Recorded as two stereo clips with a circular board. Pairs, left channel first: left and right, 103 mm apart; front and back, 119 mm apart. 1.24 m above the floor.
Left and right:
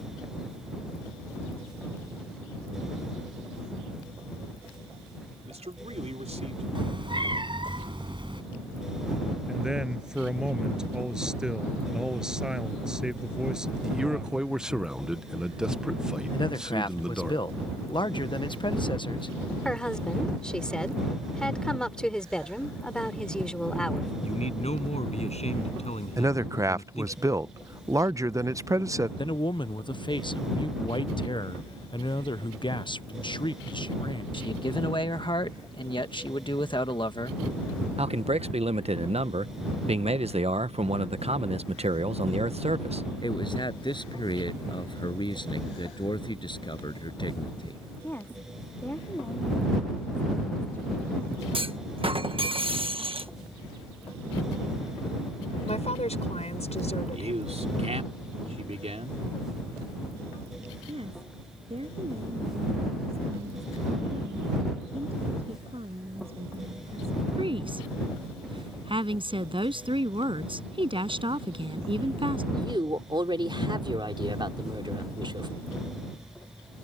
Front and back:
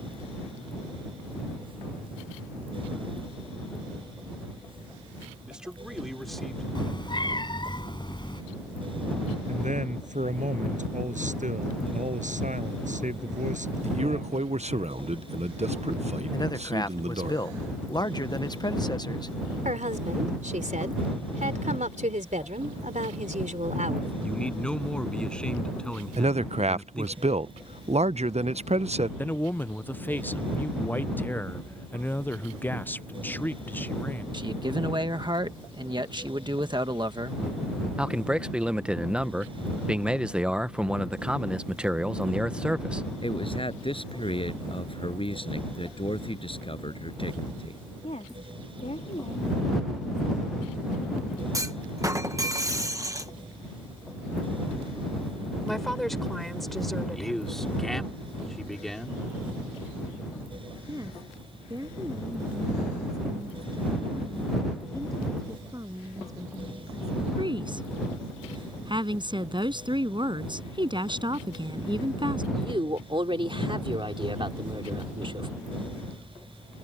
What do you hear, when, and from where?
5.4 s a man speaking: 100° right; by 6.7 s 85° right
6.8 s a cat meowing: 50° right
9.5 s a man speaking: 175° right
13.8 s a man speaking: 175° right
16.3 s a man speaking: 50° left
19.6 s a woman speaking: 170° left
24.2 s a man speaking: 85° left
26.2 s a man speaking: 150° right
29.2 s a man speaking: 70° left
34.3 s a man speaking: 130° left
38.0 s a man speaking: 100° right
43.2 s a man speaking: 45° left
48.0 s a woman speaking: 20° left
51.5 s a clunk: 120° right
55.6 s a woman speaking: 90° left
57.1 s a man speaking: 85° right
60.9 s a woman speaking: 120° right
67.4 s a woman speaking: 130° right
72.5 s a woman speaking: 135° right